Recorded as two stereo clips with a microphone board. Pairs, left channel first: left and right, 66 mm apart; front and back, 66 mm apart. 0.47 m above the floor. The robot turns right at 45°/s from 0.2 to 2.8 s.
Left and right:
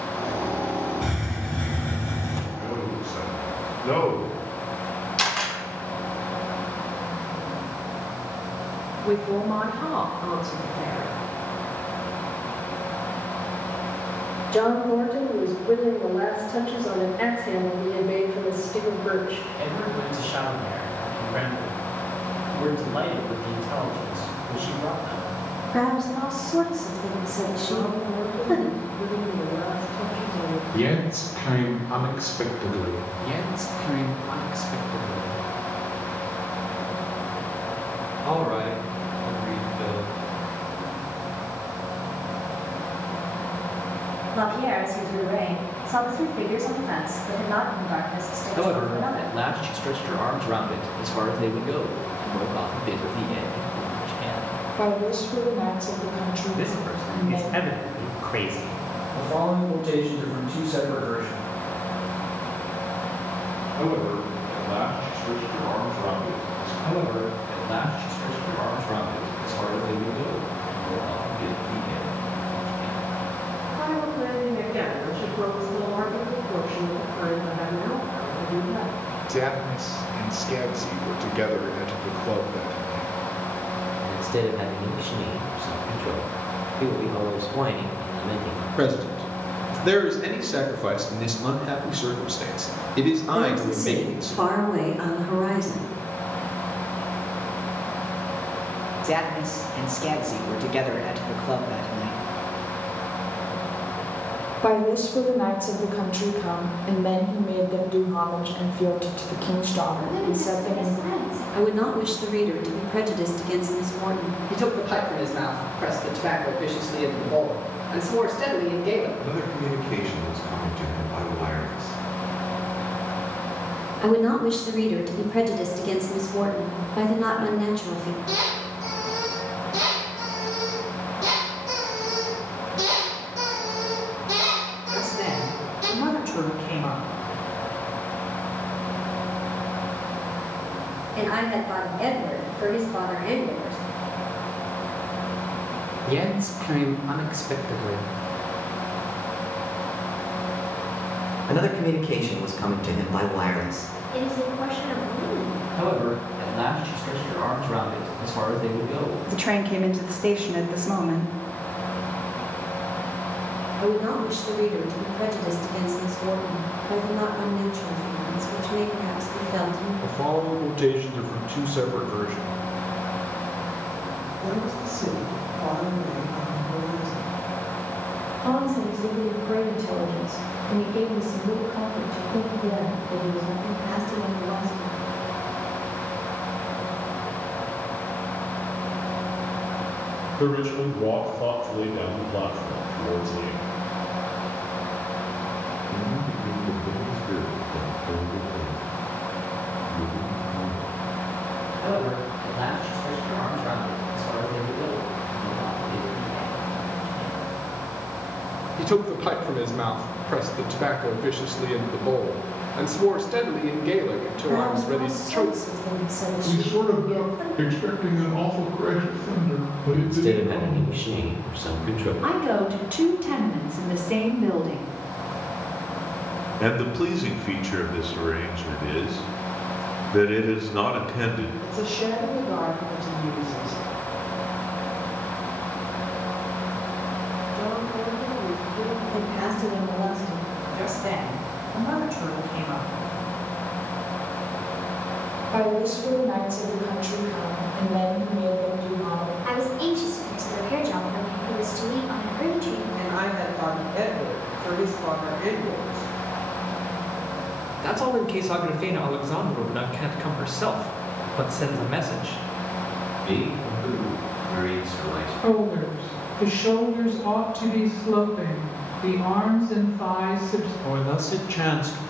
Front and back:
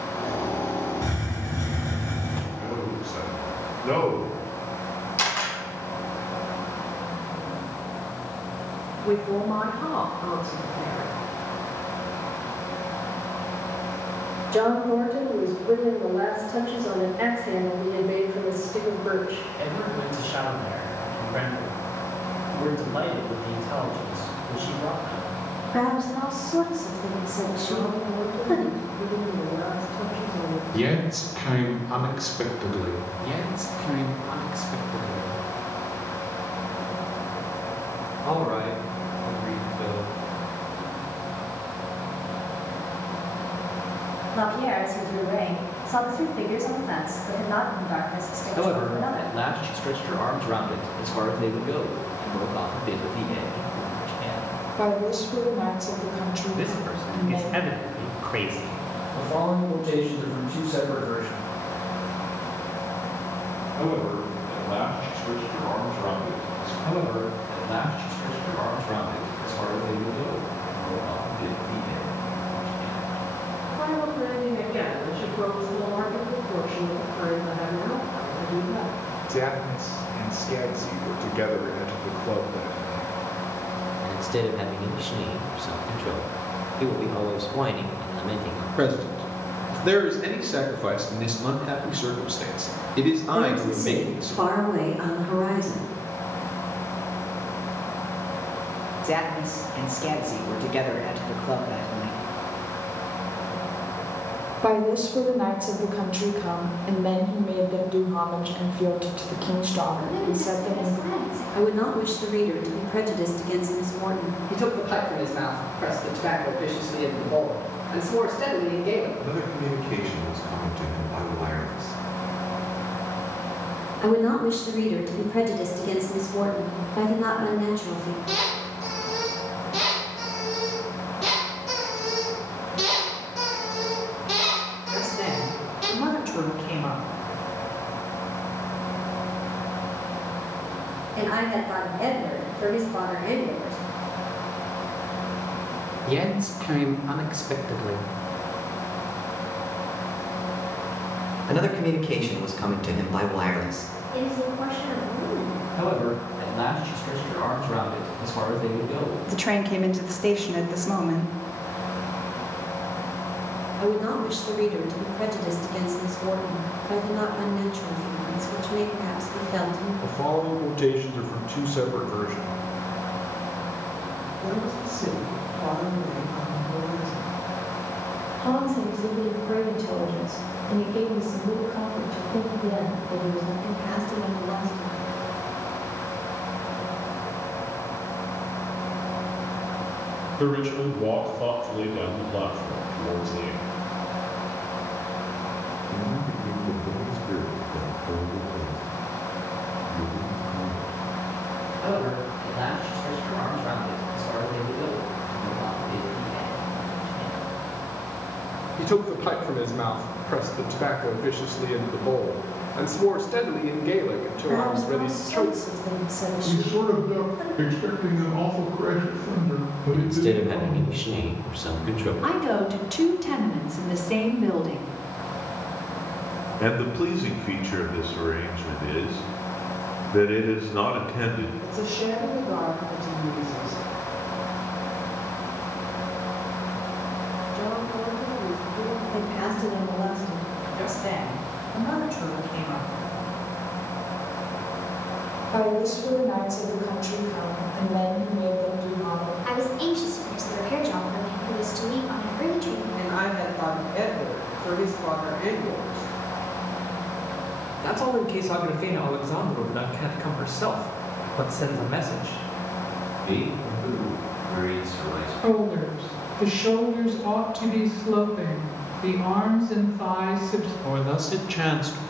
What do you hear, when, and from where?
1.0 s a hiss: 10° right, 1.3 m; by 2.4 s 55° left, 1.3 m
2.5 s a man speaking: 60° left, 1.6 m; by 4.3 s 75° left, 1.6 m
5.2 s a camera shutter: 20° left, 1.3 m
9.0 s a man speaking: 5° right, 0.8 m
14.5 s a woman speaking: 145° left, 1.8 m
19.6 s a man speaking: 135° right, 2.5 m
25.7 s a woman speaking: 25° left, 1.1 m
27.6 s a woman speaking: 125° left, 1.1 m
30.7 s a man speaking: 85° left, 1.4 m
33.2 s a man speaking: 145° left, 1.0 m
38.2 s a man speaking: 15° right, 1.6 m
44.3 s a woman speaking: 50° right, 3 m
48.6 s a man speaking: 30° right, 1.0 m
54.8 s a woman speaking: 110° left, 0.9 m
56.5 s a man speaking: 120° left, 0.9 m
59.1 s a man speaking: 35° right, 2.5 m
63.8 s a man speaking: 60° right, 3 m
66.8 s a man speaking: 45° left, 2.5 m
73.7 s a woman speaking: 55° right, 3 m
79.3 s a man speaking: 5° right, 0.8 m
84.0 s a man speaking: 95° right, 1.0 m
88.8 s a man speaking: 150° right, 0.9 m
93.3 s a woman speaking: 155° right, 1.2 m
99.0 s a man speaking: 25° left, 0.8 m
104.6 s a woman speaking: 130° left, 0.9 m
110.0 s a woman speaking: 55° right, 3 m
111.5 s a woman speaking: 20° right, 1.1 m
114.5 s a man speaking: 25° right, 1.3 m
119.2 s a man speaking: 135° left, 1.2 m
124.0 s a woman speaking: 15° left, 1.1 m
128.3 s a squeak: 90° right, 3 m
134.9 s a woman speaking: 60° left, 1.0 m
141.2 s a woman speaking: 145° right, 1.9 m
146.1 s a man speaking: 125° right, 1.0 m
151.5 s a man speaking: 75° left, 1.1 m
154.1 s a woman speaking: 160° left, 1.5 m
155.8 s a man speaking: 25° right, 2.5 m
159.3 s a woman speaking: 100° right, 0.8 m
163.8 s a woman speaking: 90° right, 2 m
170.0 s a man speaking: 45° right, 0.9 m
174.4 s a woman speaking: 130° right, 2.5 m
178.4 s a woman speaking: 75° right, 3 m
183.6 s a woman speaking: 75° right, 2.5 m
190.4 s a man speaking: 95° left, 1.5 m
195.9 s a man speaking: 80° left, 0.9 m
201.8 s a man speaking: 115° right, 3 m
208.8 s a man speaking: 25° right, 0.8 m
214.5 s a woman speaking: 85° right, 2 m
216.4 s a man speaking: straight behind, 1.1 m
219.9 s a man speaking: 105° right, 1.2 m
222.2 s a woman speaking: 95° right, 1.1 m
226.6 s a man speaking: straight ahead, 0.9 m
231.6 s a woman speaking: 170° left, 1.5 m
237.6 s a woman speaking: 55° right, 1.1 m
239.1 s a woman speaking: 65° right, 2 m
240.7 s a woman speaking: 50° right, 2.5 m
245.5 s a woman speaking: 30° right, 2.5 m
249.4 s a woman speaking: 80° right, 1.8 m
253.0 s a woman speaking: 55° right, 1.2 m
257.8 s a man speaking: 10° right, 1.2 m
263.2 s a man speaking: 160° right, 1.9 m
265.4 s a woman speaking: 115° left, 1.5 m
270.8 s a man speaking: 95° left, 0.9 m